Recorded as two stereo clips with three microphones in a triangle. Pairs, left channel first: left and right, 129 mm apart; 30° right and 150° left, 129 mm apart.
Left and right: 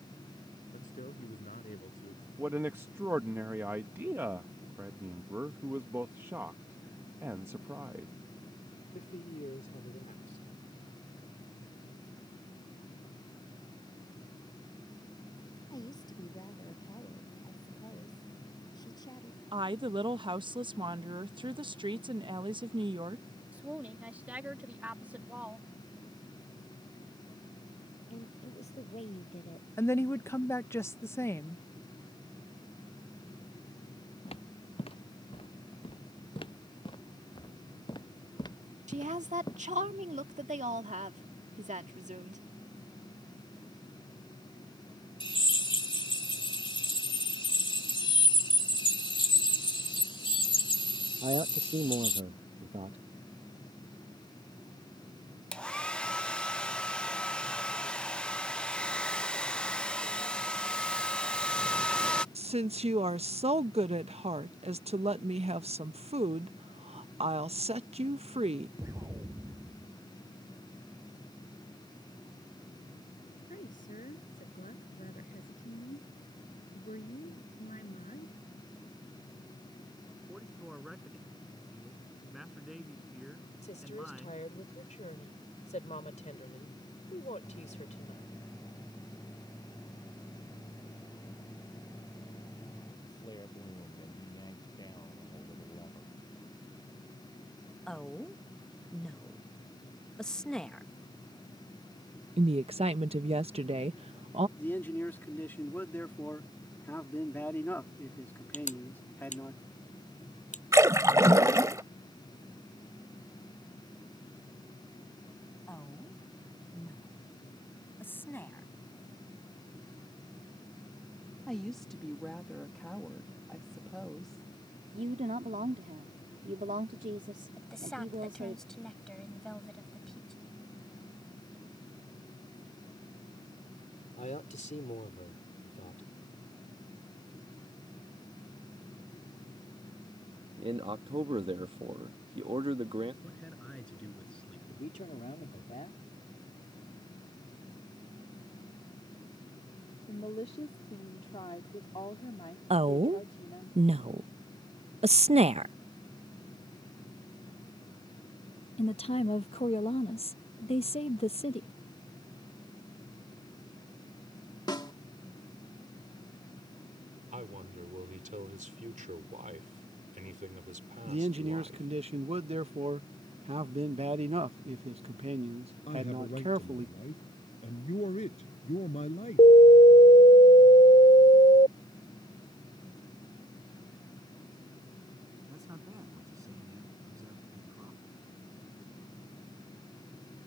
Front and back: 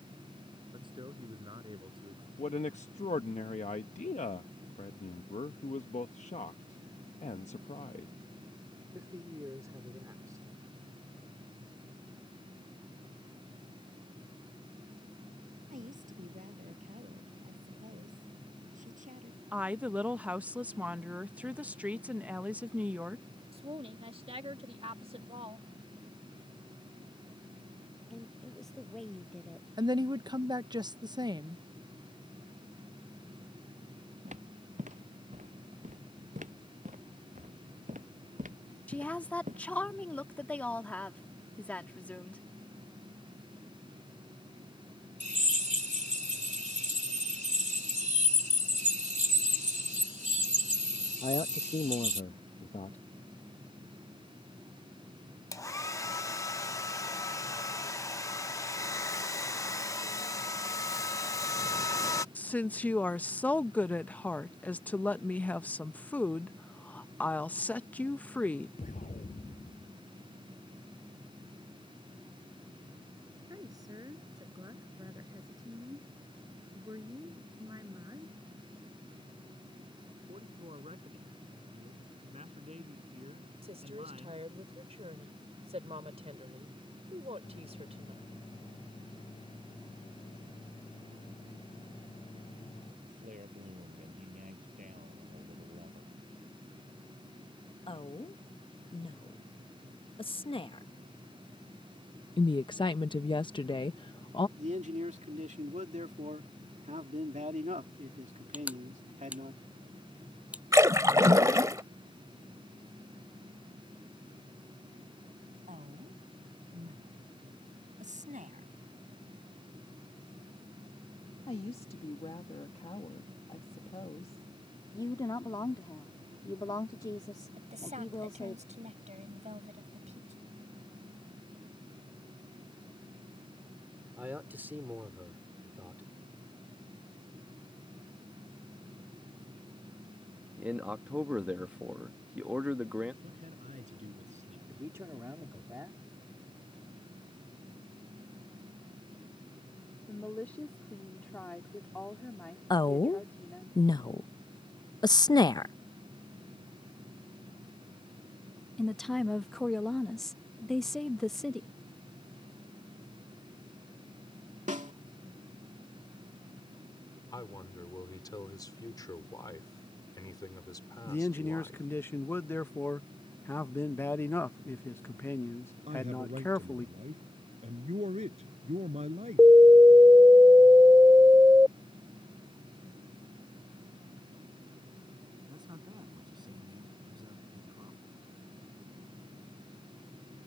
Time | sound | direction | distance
0.7 | a man speaking | 100° left | ?
2.4 | a man speaking | 20° right | ?
8.9 | a man speaking | 85° left | ?
15.7 | a woman speaking | 150° left | ?
19.5 | a woman speaking | 130° right | ?
23.5 | a woman speaking | 170° right | ?
28.1 | a woman speaking | 55° left | ?
29.8 | a woman speaking | 145° left | ?
34.2 | footsteps | 130° left | ?
38.9 | a woman speaking | 110° right | ?
45.2 | a drill | 140° left | ?
51.2 | a man speaking | 60° right | ?
55.5 | a hair dryer | 10° left | ?
62.4 | a woman speaking | 105° right | ?
68.8 | an explosion | 25° right | ?
73.5 | a woman speaking | 90° left | ?
80.3 | a man speaking | straight behind | ?
83.6 | a woman speaking | 115° left | ?
87.4 | a microwave | 15° left | ?
93.0 | a man speaking | 150° left | ?
97.9 | a woman speaking | 5° left | ?
102.4 | a woman speaking | 70° right | ?
104.6 | a man speaking | 165° left | ?
108.5 | crushing | 70° left | ?
110.7 | a splash | 150° right | ?
115.7 | a woman speaking | 165° left | ?
121.5 | a woman speaking | 5° left | ?
124.9 | a woman speaking | 85° right | ?
127.6 | a woman speaking | 175° left | ?
134.2 | a man speaking | 75° left | ?
140.6 | a man speaking | 130° right | ?
143.2 | a man speaking | 170° left | ?
144.7 | a man speaking | 85° left | ?
150.1 | a woman speaking | 45° left | ?
152.7 | a woman speaking | 80° right | ?
158.8 | a woman speaking | 55° left | ?
164.7 | a snare drum | 145° left | ?
167.3 | a man speaking | 90° right | ?
171.1 | a man speaking | 100° right | ?
175.9 | a man speaking | 120° left | ?
179.4 | an alarm | 75° left | ?
185.5 | a man speaking | 155° right | ?